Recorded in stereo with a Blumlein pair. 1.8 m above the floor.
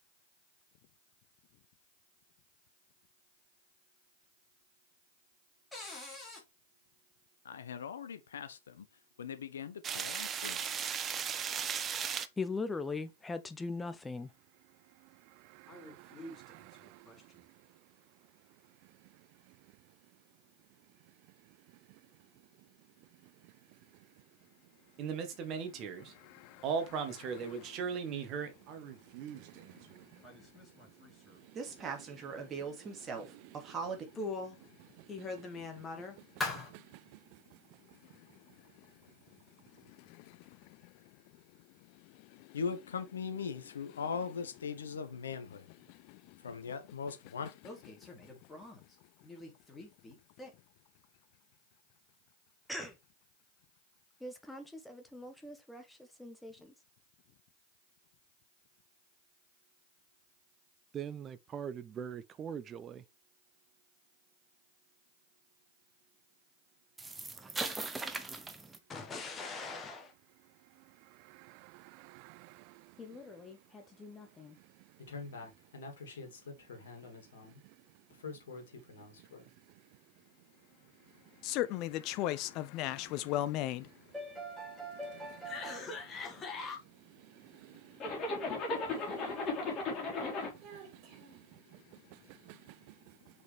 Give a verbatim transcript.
I had already passed them when they began to call after me. He literally had to do nothing. I refused to answer the question. In the midst of many tears, all promised her they would surely meet her. I refused to answer. I dismissed my three servants. This passenger avails himself of holiday. Fool, he heard the man mutter. You accompany me through all the stages of manhood, from the utmost want. Those gates are made of bronze, nearly three feet thick. He was conscious of a tumultuous rush of sensations. Then they parted very cordially. He literally had to do nothing. He turned back, and after she had slipped her hand on his arm, the first words he pronounced were... Certainly the choice of Nash was well made.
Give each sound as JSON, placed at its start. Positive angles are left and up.
{"t": 5.7, "sound": "a cupboard door", "azimuth_deg": 5, "distance_m": 3.0}
{"t": 7.5, "sound": "a man speaking", "azimuth_deg": 65, "distance_m": 0.9}
{"t": 9.8, "sound": "frying", "azimuth_deg": -25, "distance_m": 0.7}
{"t": 12.4, "sound": "a woman speaking", "azimuth_deg": 10, "distance_m": 0.8}
{"t": 15.7, "sound": "a man speaking", "azimuth_deg": 20, "distance_m": 5.0}
{"t": 25.0, "sound": "a man speaking", "azimuth_deg": -35, "distance_m": 1.7}
{"t": 28.7, "sound": "a man speaking", "azimuth_deg": -45, "distance_m": 1.1}
{"t": 30.2, "sound": "a man speaking", "azimuth_deg": 15, "distance_m": 5.0}
{"t": 31.6, "sound": "a woman speaking", "azimuth_deg": -25, "distance_m": 2.5}
{"t": 34.1, "sound": "a woman speaking", "azimuth_deg": 25, "distance_m": 2.5}
{"t": 36.4, "sound": "a thud", "azimuth_deg": 10, "distance_m": 4.0}
{"t": 42.5, "sound": "a man speaking", "azimuth_deg": 65, "distance_m": 1.3}
{"t": 47.6, "sound": "a man speaking", "azimuth_deg": 15, "distance_m": 3.5}
{"t": 52.7, "sound": "a cough", "azimuth_deg": 0, "distance_m": 1.7}
{"t": 54.2, "sound": "a woman speaking", "azimuth_deg": 5, "distance_m": 1.5}
{"t": 60.9, "sound": "a man speaking", "azimuth_deg": -25, "distance_m": 0.5}
{"t": 67.0, "sound": "an explosion", "azimuth_deg": -10, "distance_m": 0.9}
{"t": 68.9, "sound": "an explosion", "azimuth_deg": 20, "distance_m": 1.6}
{"t": 73.0, "sound": "a woman speaking", "azimuth_deg": 20, "distance_m": 1.2}
{"t": 75.0, "sound": "a man speaking", "azimuth_deg": 60, "distance_m": 3.0}
{"t": 81.4, "sound": "a man speaking", "azimuth_deg": 40, "distance_m": 0.5}
{"t": 84.1, "sound": "a piano", "azimuth_deg": 0, "distance_m": 4.5}
{"t": 85.5, "sound": "a cough", "azimuth_deg": 25, "distance_m": 2.5}
{"t": 88.0, "sound": "a zipper", "azimuth_deg": 30, "distance_m": 3.5}
{"t": 90.6, "sound": "a child speaking", "azimuth_deg": -40, "distance_m": 4.5}